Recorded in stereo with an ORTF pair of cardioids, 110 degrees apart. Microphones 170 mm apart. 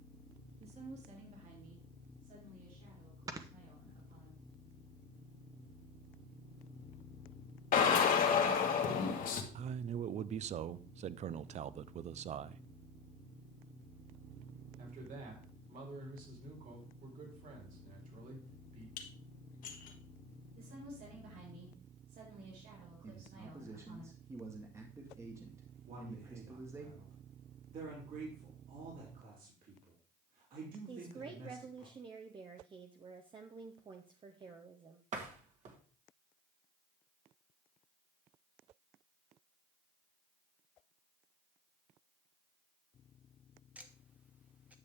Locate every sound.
0.6 s a woman speaking: 40° right, 1.9 m; by 4.3 s 60° right, 5 m
3.3 s snoring: 20° right, 1.0 m
7.7 s a drill: 60° left, 1.6 m
9.6 s a man speaking: 45° right, 0.5 m
14.8 s a man speaking: 55° right, 3.5 m
19.0 s dishes clattering: 60° left, 1.5 m
20.6 s a woman speaking: 70° right, 6 m
23.0 s a man speaking: 15° right, 1.4 m
25.9 s a man speaking: 65° right, 3.5 m
30.9 s a woman speaking: 30° right, 0.8 m
35.1 s a door slam: 50° right, 1.9 m
43.8 s ticking: 10° right, 1.2 m